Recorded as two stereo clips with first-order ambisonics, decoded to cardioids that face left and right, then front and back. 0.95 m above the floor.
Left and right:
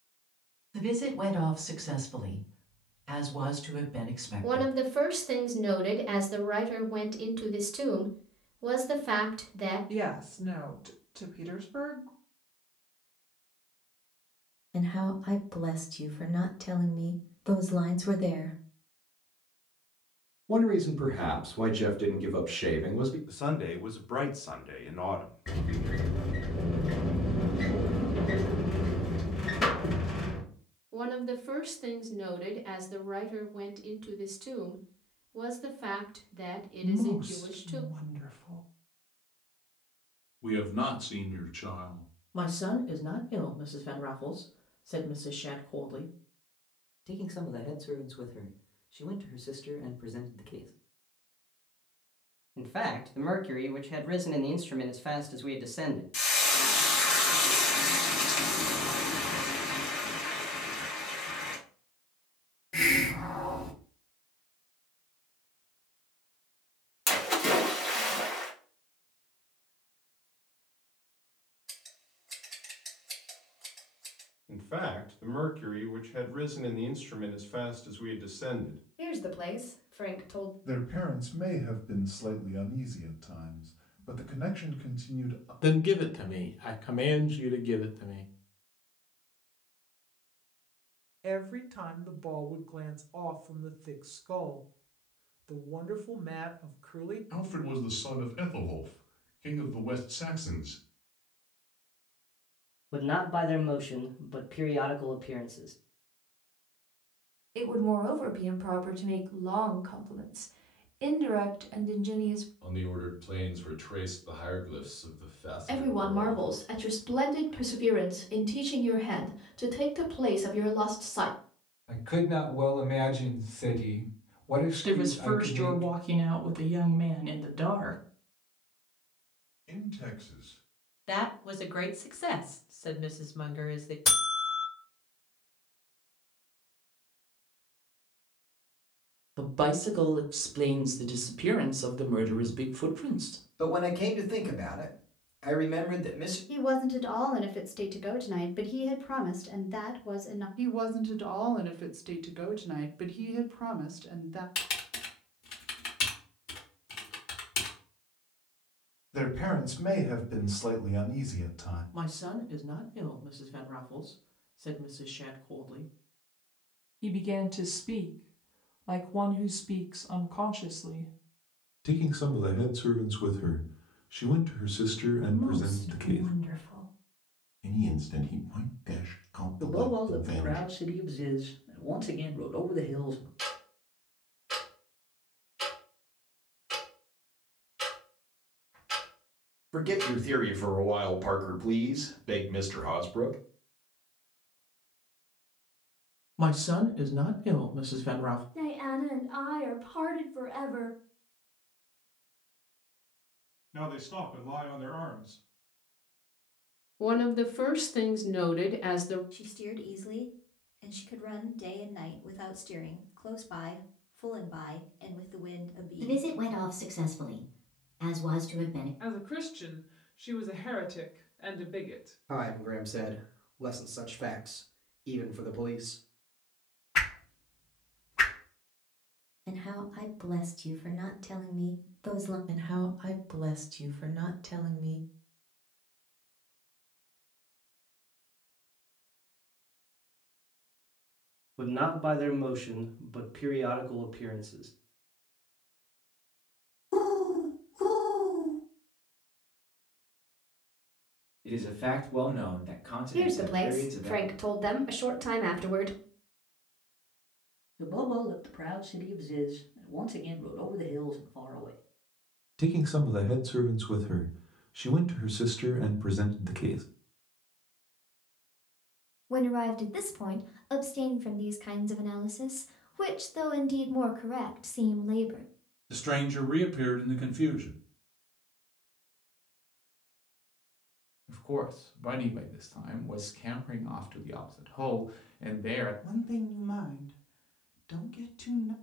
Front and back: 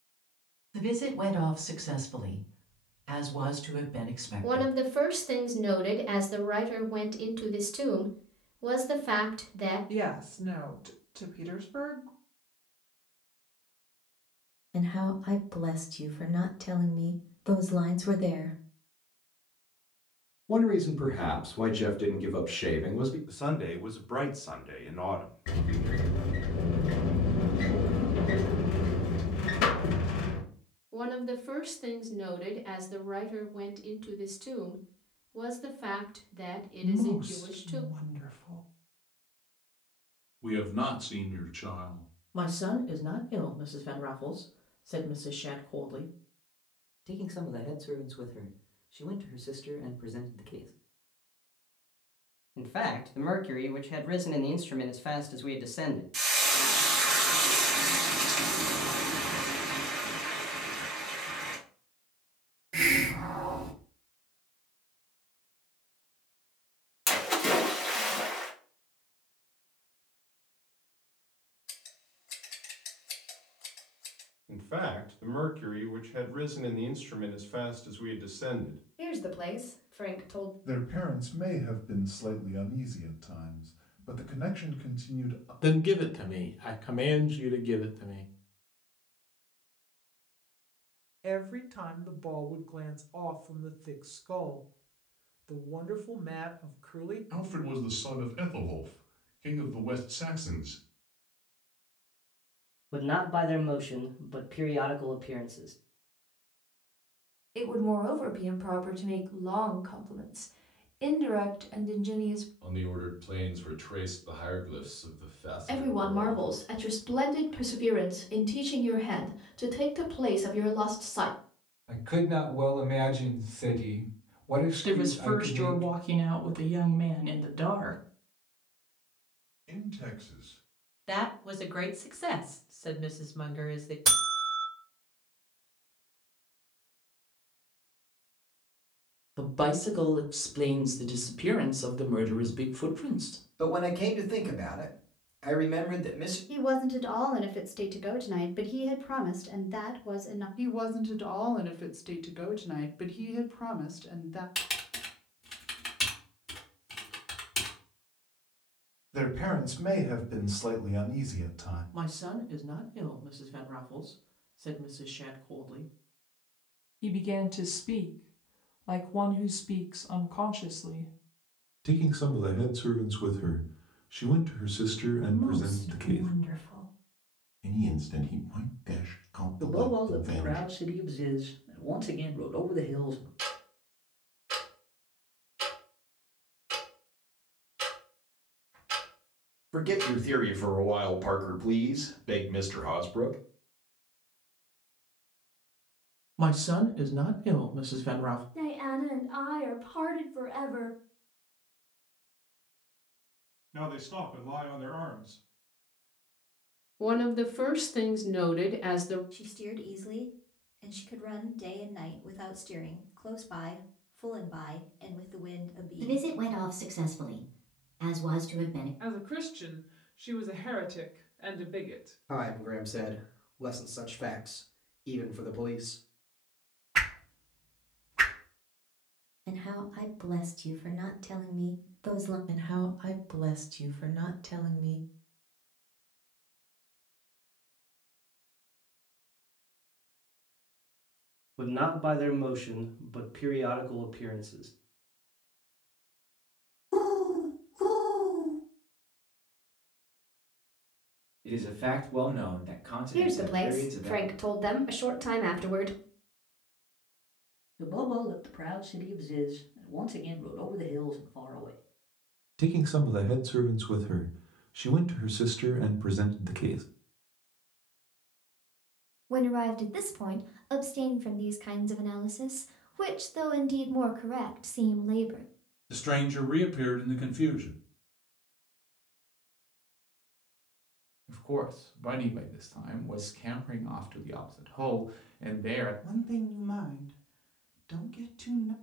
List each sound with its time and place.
0.7 s a woman speaking: 165° right, 1.5 m
4.4 s a woman speaking: 145° right, 0.8 m
9.9 s a woman speaking: 155° right, 0.9 m
14.7 s a woman speaking: 45° left, 0.9 m
20.5 s a man speaking: 30° right, 1.0 m
23.3 s a man speaking: 80° left, 0.6 m
25.5 s a sliding door: 20° left, 0.5 m
30.9 s a woman speaking: 115° right, 0.8 m
36.8 s a woman speaking: 15° left, 0.7 m
40.4 s a man speaking: 95° left, 1.0 m
42.3 s a woman speaking: 50° left, 0.7 m
47.1 s a man speaking: 60° left, 0.8 m
52.6 s a man speaking: straight ahead, 0.7 m
56.1 s frying: 115° left, 0.8 m
62.7 s a hiss: 145° left, 0.6 m
67.1 s a splash: 75° left, 0.9 m
71.7 s scissors: 5° right, 0.6 m
74.5 s a man speaking: 150° left, 1.2 m
79.0 s a woman speaking: 70° left, 1.1 m
80.7 s a man speaking: 30° left, 0.9 m
85.6 s a man speaking: 60° left, 0.5 m
91.2 s a woman speaking: 130° right, 0.6 m
97.3 s a man speaking: 135° left, 1.4 m
102.9 s a man speaking: 70° left, 0.6 m
107.5 s a woman speaking: 95° right, 0.7 m
112.6 s a man speaking: 140° left, 1.5 m
115.7 s a woman speaking: 60° left, 0.8 m
121.9 s a man speaking: 135° left, 1.4 m
124.8 s a woman speaking: 165° right, 1.5 m
129.7 s a man speaking: 130° left, 1.6 m
131.1 s a woman speaking: 95° left, 0.7 m
134.1 s a buzzer: 130° left, 1.5 m
139.4 s a woman speaking: 90° right, 0.7 m
143.6 s a man speaking: 115° left, 1.4 m
146.5 s a woman speaking: 45° left, 0.7 m
150.6 s a woman speaking: 70° right, 0.5 m
154.6 s typing on a keyboard: 85° left, 0.8 m
159.1 s a man speaking: 130° left, 1.4 m
161.9 s a woman speaking: 155° left, 1.0 m
167.0 s a woman speaking: 15° left, 0.8 m
171.8 s a man speaking: 105° left, 0.9 m
175.3 s a woman speaking: 100° left, 1.0 m
177.6 s a man speaking: 65° left, 1.2 m
179.6 s a man speaking: 130° left, 1.1 m
183.4 s ticking: straight behind, 1.0 m
189.7 s a man speaking: 130° right, 1.1 m
196.4 s a woman speaking: 150° left, 0.7 m
198.6 s a woman speaking: 125° right, 0.8 m
203.7 s a man speaking: 125° left, 1.8 m
207.0 s a woman speaking: 65° left, 0.6 m
209.3 s a woman speaking: 85° left, 0.8 m
216.0 s a woman speaking: 160° left, 0.9 m
219.0 s a woman speaking: 140° left, 1.1 m
222.3 s a man speaking: 80° right, 0.8 m
226.9 s a whoosh: 130° left, 0.6 m
229.5 s a woman speaking: straight behind, 0.7 m
232.5 s a woman speaking: 150° right, 0.8 m
241.6 s a man speaking: 150° right, 0.6 m
246.9 s a bird: 70° left, 0.7 m
251.4 s a man speaking: 160° left, 1.1 m
253.1 s a woman speaking: 145° right, 0.7 m
257.8 s a man speaking: 40° left, 0.9 m
262.6 s a man speaking: 175° right, 0.7 m
269.3 s a woman speaking: 150° left, 0.6 m
275.9 s a man speaking: 25° right, 0.7 m
281.3 s a man speaking: 125° left, 0.7 m
286.0 s a woman speaking: 115° left, 1.0 m